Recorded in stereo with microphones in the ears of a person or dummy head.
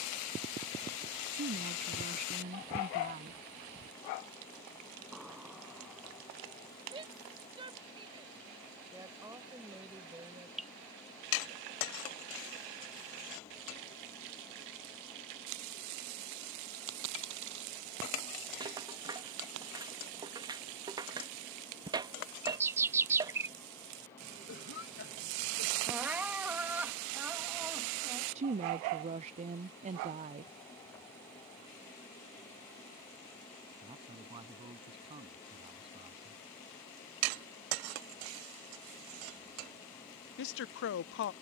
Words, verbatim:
Two Mags rushed in and died. Perhaps that is why he holds his tongue, said Alice Faster. Mister Crow caught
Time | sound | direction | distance
1.3 | a woman speaking | 45° right (ahead or behind) | ?
5.1 | an explosion | 5° right (ahead or behind) | ?
6.9 | a shout | 25° right (ahead or behind) | ?
8.9 | a woman speaking | 15° right (ahead or behind) | ?
10.6 | dripping | 5° left (ahead or behind) | ?
16.9 | a dropped coin | 65° right (ahead or behind) | ?
18.6 | a rattle | 25° right (ahead or behind) | ?
22.4 | a bird | 10° right (ahead or behind) | ?
24.5 | a cough | 65° left (ahead or behind) | ?
25.9 | crying | 10° right (ahead or behind) | ?
28.4 | a woman speaking | 35° right (ahead or behind) | ?
33.8 | a man speaking | 30° right (ahead or behind) | ?
40.4 | a woman speaking | 70° left (ahead or behind) | ?